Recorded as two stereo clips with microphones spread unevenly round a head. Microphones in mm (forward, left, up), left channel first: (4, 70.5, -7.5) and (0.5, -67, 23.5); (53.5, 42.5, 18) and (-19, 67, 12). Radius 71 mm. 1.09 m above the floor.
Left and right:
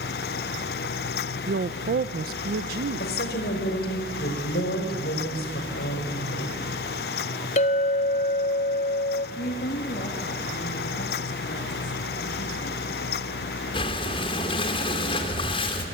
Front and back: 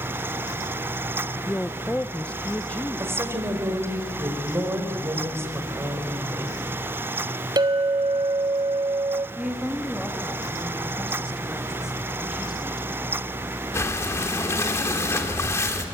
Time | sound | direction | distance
1.5 | a woman speaking | 95° right | 0.8 m
3.0 | a woman speaking | 105° left | 5 m
7.6 | a clink | 130° left | 1.2 m
9.4 | a woman speaking | 80° left | 2.5 m
13.7 | breathing | 35° left | 2.5 m